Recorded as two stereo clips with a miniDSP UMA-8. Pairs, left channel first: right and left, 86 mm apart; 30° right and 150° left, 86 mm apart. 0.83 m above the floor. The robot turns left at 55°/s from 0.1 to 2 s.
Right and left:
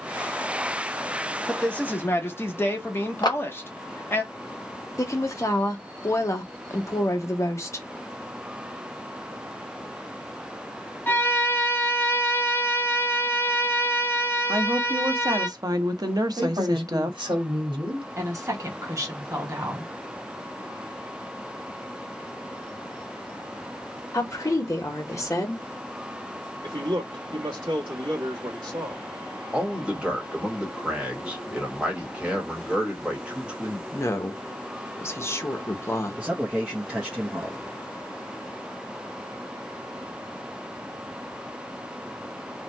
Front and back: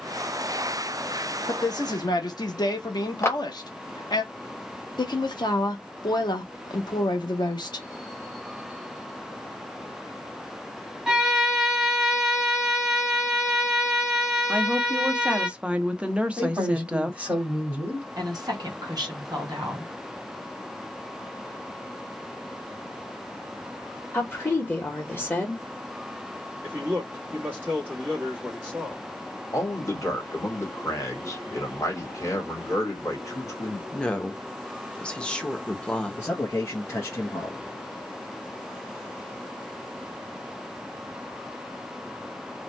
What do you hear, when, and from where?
1.5 s a man speaking: 5° right, 0.9 m; by 4.2 s 35° right, 0.9 m
3.2 s a clap: 85° right, 0.9 m
5.0 s a woman speaking: 40° right, 0.8 m
11.1 s a violin: 130° right, 1.0 m
14.5 s a woman speaking: 75° left, 0.6 m
16.4 s a man speaking: 80° left, 1.7 m
18.2 s a woman speaking: 130° left, 1.5 m
24.1 s a woman speaking: 75° right, 1.0 m
26.6 s a man speaking: 85° left, 1.2 m
29.5 s a man speaking: 15° left, 1.3 m
33.9 s a woman speaking: 95° right, 0.6 m
36.2 s a man speaking: 20° left, 0.7 m